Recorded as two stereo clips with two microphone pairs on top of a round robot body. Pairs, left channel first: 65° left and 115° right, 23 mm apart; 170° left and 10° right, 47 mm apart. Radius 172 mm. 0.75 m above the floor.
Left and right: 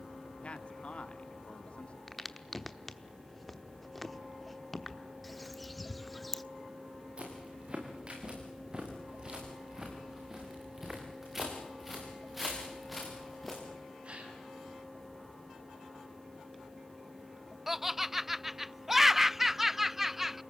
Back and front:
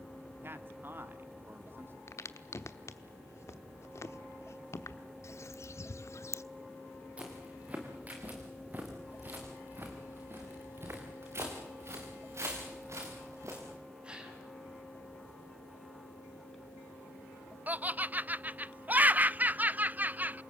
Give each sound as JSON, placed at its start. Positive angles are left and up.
{"t": 0.4, "sound": "a man speaking", "azimuth_deg": 30, "distance_m": 2.5}
{"t": 2.1, "sound": "a crack", "azimuth_deg": 145, "distance_m": 1.1}
{"t": 5.2, "sound": "a bird", "azimuth_deg": 150, "distance_m": 0.7}
{"t": 7.2, "sound": "footsteps", "azimuth_deg": -75, "distance_m": 6.0}
{"t": 14.0, "sound": "a gasp", "azimuth_deg": -80, "distance_m": 4.0}
{"t": 17.7, "sound": "laughter", "azimuth_deg": -40, "distance_m": 0.5}